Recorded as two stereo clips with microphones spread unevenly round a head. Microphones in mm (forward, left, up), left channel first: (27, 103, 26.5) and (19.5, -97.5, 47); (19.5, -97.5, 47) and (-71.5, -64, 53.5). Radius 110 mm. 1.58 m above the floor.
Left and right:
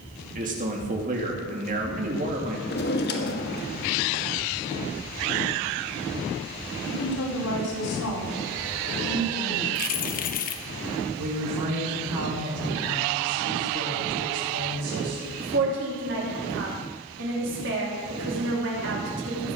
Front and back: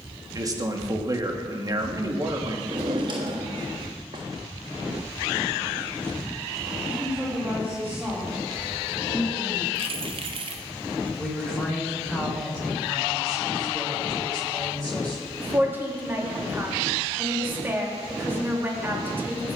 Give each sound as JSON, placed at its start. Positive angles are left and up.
{"t": 0.3, "sound": "a man speaking", "azimuth_deg": -150, "distance_m": 2.5}
{"t": 2.7, "sound": "a drawer", "azimuth_deg": 125, "distance_m": 1.2}
{"t": 6.9, "sound": "a woman speaking", "azimuth_deg": 80, "distance_m": 4.0}
{"t": 9.8, "sound": "keys jangling", "azimuth_deg": 140, "distance_m": 0.7}
{"t": 11.2, "sound": "a woman speaking", "azimuth_deg": -110, "distance_m": 7.0}
{"t": 15.4, "sound": "a woman speaking", "azimuth_deg": -130, "distance_m": 4.0}